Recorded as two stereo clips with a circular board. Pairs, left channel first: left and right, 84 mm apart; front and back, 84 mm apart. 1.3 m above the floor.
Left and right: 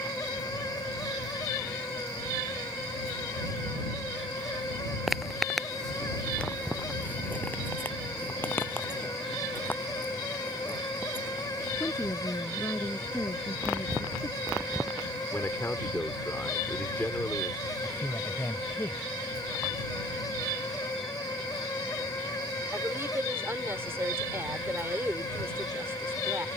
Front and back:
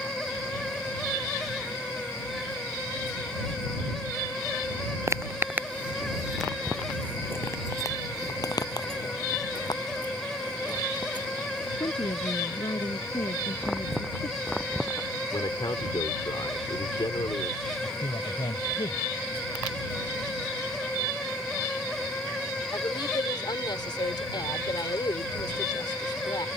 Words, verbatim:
When a county goes dry, it is generally... I believe it is unnecessary to add that I allude to Mister Justice Black.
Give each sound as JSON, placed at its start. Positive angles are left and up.
{"t": 5.1, "sound": "footsteps", "azimuth_deg": -175}
{"t": 11.8, "sound": "a woman speaking", "azimuth_deg": 30}
{"t": 15.3, "sound": "a man speaking", "azimuth_deg": 25}
{"t": 17.8, "sound": "a man speaking", "azimuth_deg": 25}
{"t": 22.7, "sound": "a woman speaking", "azimuth_deg": -30}